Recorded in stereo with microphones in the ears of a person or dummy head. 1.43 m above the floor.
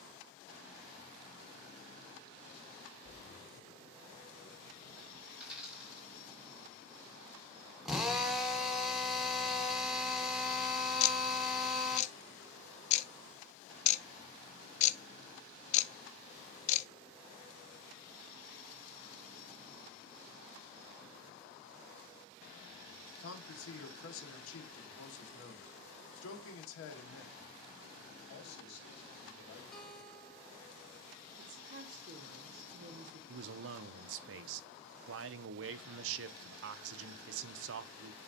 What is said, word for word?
Tom could see her pressing her cheek to the horse's nose, stroking its head and neck. Horses, right? It's thirsty. He was alone in space, gliding away from the ship with oxygen hissing softly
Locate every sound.
3.0 s a splash: 70° left (ahead or behind), 3 m
5.3 s a dropped coin: 5° right (ahead or behind), 4.5 m
7.8 s a drill: centre (ahead or behind), 0.9 m
11.0 s ticking: 45° left (ahead or behind), 0.6 m
23.2 s a man speaking: 70° left (ahead or behind), 1.5 m
28.3 s a man speaking: 85° left, 3.5 m
29.7 s a guitar: 5° left (ahead or behind), 1.4 m
31.4 s a woman speaking: 55° right (ahead or behind), 1.2 m
33.3 s a man speaking: 65° right (ahead or behind), 0.5 m